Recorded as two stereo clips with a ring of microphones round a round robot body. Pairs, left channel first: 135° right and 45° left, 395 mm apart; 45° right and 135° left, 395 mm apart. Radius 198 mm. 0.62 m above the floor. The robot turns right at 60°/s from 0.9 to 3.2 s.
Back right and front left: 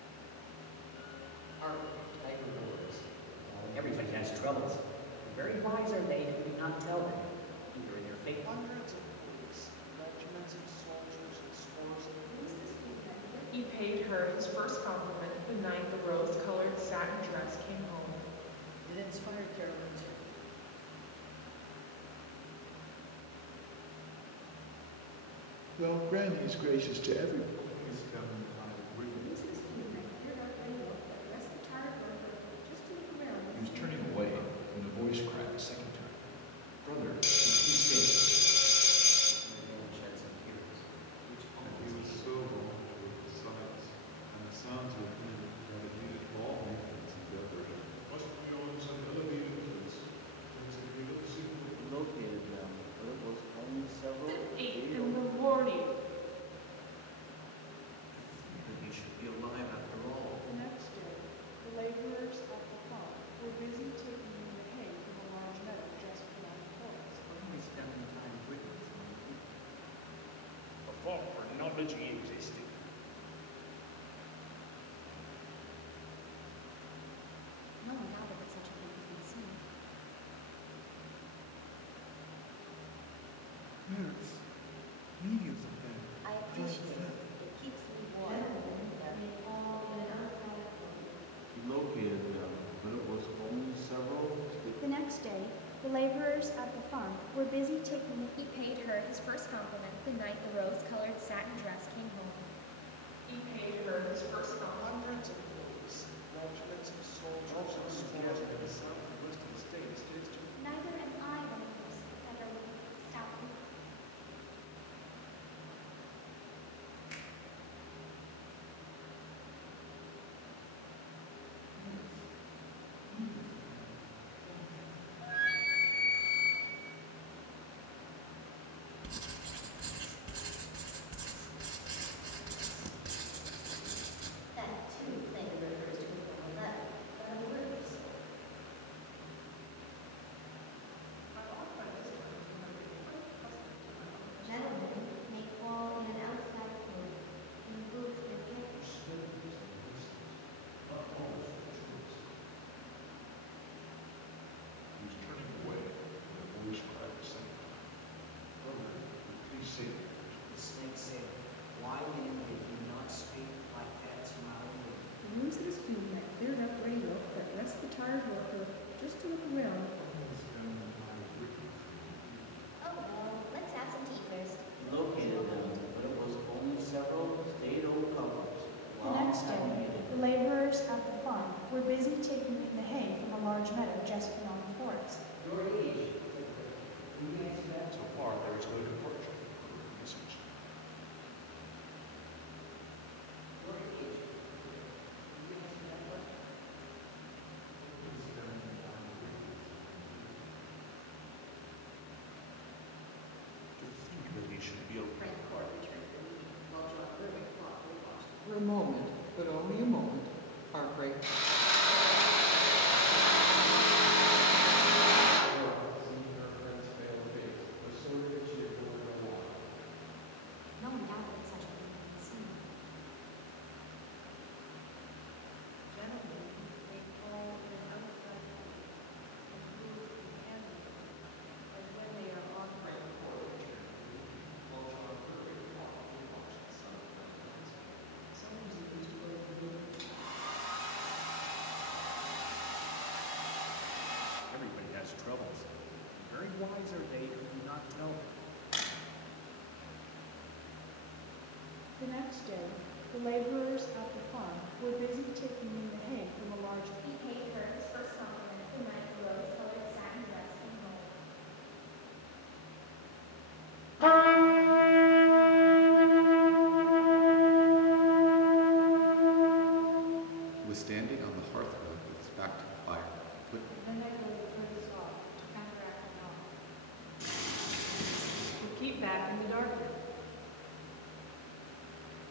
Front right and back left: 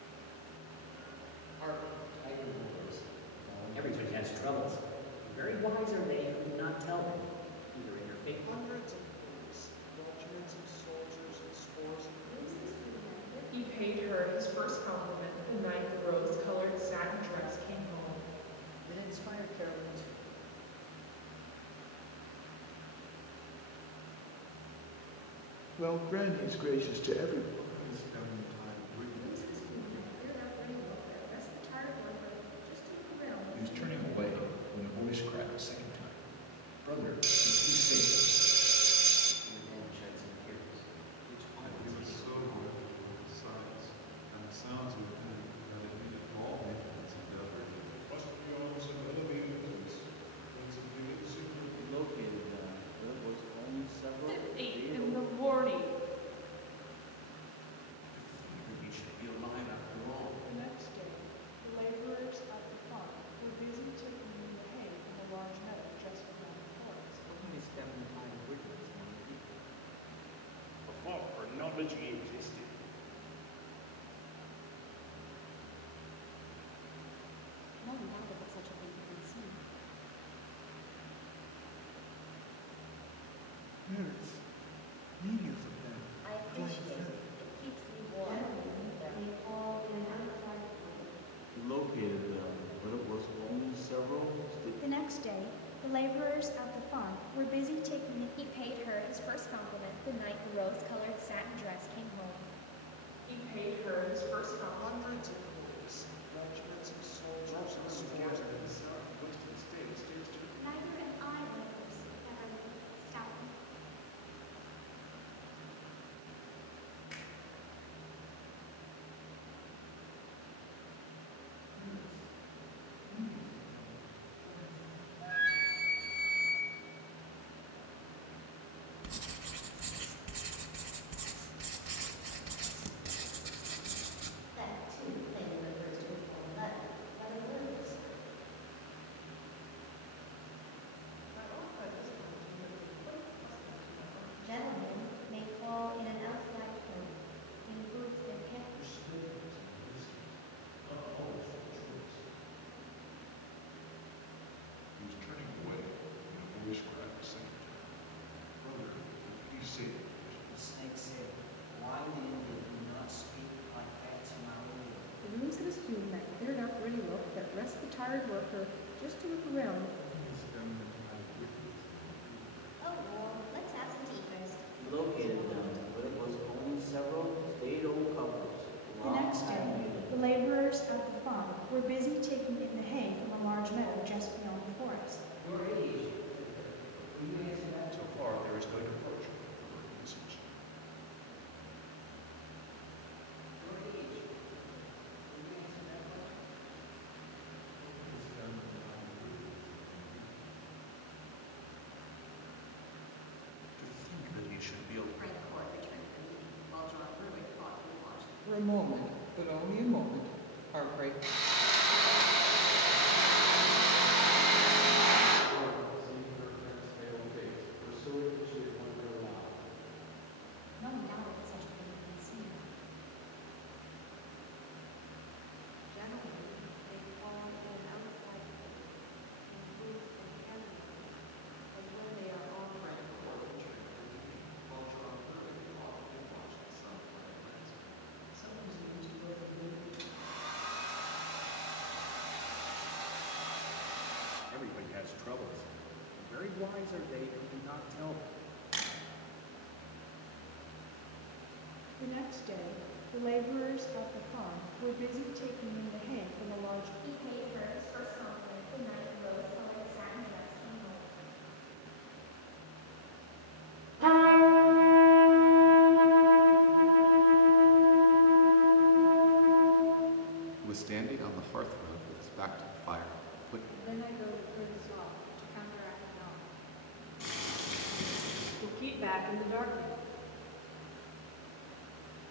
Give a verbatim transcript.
Are tiger wars calling Everybody has troubles. Very wise are they who do not tell them, either in their faith. Hundreds of police, regiments of soldiers, and scores of He paid her his first compliment the night the rose-colored satin dress came home. It inspired Carolyn too. Well, Granny's gracious to everyone. He's coming by reason. It seems to me that cleared out pretty well. The rest of the tired worker will just take around. He was turning away when a voice cracked a second time. Brother, please stay. And then sheds some tears. Which part he was so wonderful with the sights and the sounds of him that it needed all making together. Must be on some elevated place. It's a given soon. Located down. It was only several eight in the morning. I figured he should be alive after all. The next day, the laborers at the farm were busy taking in the hay from a large meadow just beyond the forest. What have they spent the time bringing this many people? The thought for knowledge he existed. No one doubted that such a thing could be seen. There's millions of them. I appreciate it. It keeps me warm. He located them, but it was only several. The next day, the laborers at the farm were busy taking it. He paid her his first compliment the night the rose-colored satin dress came home. He paid her his first compliment. Hundreds of police, regiments of soldiers, and scores of the south and west of the state states to neither am I one of those that are stout people. Gentlemen may fall in and outside clothes, in boots or pants. Slippers and bracelets, not always for choice. He was turning away when a voice cried the same time. Brother, please say it. The snake said, why then did you not speak like that to my lady? The news it assumed that cleared up ready look that dressed the tired worker just to look around. Located them, but it was only several dado covers. The next day, the laborers at the farm were busy taking in the hay from a large meadow just beyond the forest. Your age, will you answer that? So far, there is no departure from the message. Your age, will you answer that? For a moment, but only a moment, heartbreak. No one doubted that such a thing could be seen. Gentlemen may fall in an outside place, in boots and pants, as when they are on red court gently, while John Murray thoughtfully watched the summertime landscape. Someone's in music over the windows. Everybody has troubles. Very wise are they who do not tell them. The next day, the laborers at the farm were busy taking in the hay from a large... He paid her his first compliment the night the rose-colored satin dress came home. He was standing on the hearthrug with his back to the fire. Put the night goes pretty soft to counteract the dawn. We'll keep back in the dark now.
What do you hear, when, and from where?
1.6 s a man speaking: 170° left, 2.5 m; by 4.6 s 95° right, 2.5 m
3.8 s a man speaking: 115° right, 1.7 m
8.4 s a woman speaking: 5° left, 0.7 m
12.2 s a woman speaking: 145° right, 3 m
13.5 s a woman speaking: 160° right, 1.3 m
18.8 s a man speaking: 70° left, 0.7 m
25.8 s a man speaking: 30° left, 0.5 m
27.6 s a man speaking: 170° right, 1.6 m
29.1 s a woman speaking: 165° left, 1.8 m
33.5 s a man speaking: 175° right, 1.3 m
37.2 s a bell: 175° right, 0.8 m
39.4 s a man speaking: 130° right, 2.5 m
41.6 s a man speaking: 160° left, 1.7 m
47.9 s a man speaking: 110° right, 2.5 m
51.8 s a man speaking: 115° left, 0.5 m
54.3 s a woman speaking: 40° left, 1.1 m
58.1 s a man speaking: 85° right, 1.8 m
60.5 s a woman speaking: 70° right, 0.7 m
67.3 s a man speaking: 155° right, 1.0 m
70.9 s a man speaking: 140° right, 1.0 m
77.8 s a woman speaking: 105° right, 0.7 m
83.9 s a man speaking: 175° right, 0.6 m
86.2 s a woman speaking: 35° left, 0.9 m
88.1 s a woman speaking: 145° right, 2 m
91.5 s a man speaking: 35° right, 1.1 m
94.8 s a woman speaking: 35° right, 0.6 m
98.4 s a woman speaking: 95° right, 0.6 m
103.3 s a woman speaking: 140° right, 3 m
104.8 s a woman speaking: 65° right, 1.1 m
107.4 s a man speaking: 110° right, 1.3 m
110.6 s a woman speaking: 165° left, 1.6 m
117.1 s a finger snap: 135° right, 1.7 m
121.7 s a man speaking: 85° right, 2.5 m
125.2 s a flute: 160° left, 1.0 m
129.0 s writing: 120° left, 0.6 m
134.6 s a woman speaking: 150° right, 3 m
141.3 s a woman speaking: 105° right, 3 m
144.4 s a woman speaking: 170° left, 3 m
148.7 s a man speaking: 85° right, 3 m
155.0 s a man speaking: 65° right, 1.2 m
160.5 s a man speaking: 175° right, 2 m
165.2 s a woman speaking: 140° right, 0.7 m
170.0 s a man speaking: 70° right, 1.8 m
172.8 s a woman speaking: 120° right, 1.6 m
174.8 s a man speaking: 140° right, 1.7 m
179.0 s a woman speaking: 115° left, 0.9 m
185.4 s a man speaking: 145° right, 2.5 m
187.9 s a man speaking: 160° right, 1.4 m
193.6 s a man speaking: 120° right, 2.5 m
197.8 s a man speaking: 160° right, 2.5 m
203.8 s a man speaking: 65° right, 0.9 m
205.2 s a woman speaking: 70° right, 1.6 m
208.5 s a woman speaking: 160° left, 0.7 m
211.2 s sawing: 175° left, 2 m
215.5 s a man speaking: 125° right, 1.6 m
220.8 s a woman speaking: 175° right, 1.9 m
225.8 s a woman speaking: 105° right, 1.4 m
232.8 s a woman speaking: 85° right, 3 m
238.3 s a woman speaking: 95° right, 3 m
239.9 s a hair dryer: 175° right, 1.1 m
244.5 s a man speaking: 145° right, 0.6 m
248.7 s a camera shutter: straight behind, 1.0 m
252.0 s a woman speaking: 105° left, 0.5 m
257.0 s a woman speaking: 170° right, 1.4 m
264.0 s a trumpet: 160° right, 0.6 m
270.6 s a man speaking: 100° left, 0.7 m
273.7 s a woman speaking: 120° right, 2 m
277.2 s boiling: 90° right, 3 m
278.6 s a woman speaking: 145° right, 1.4 m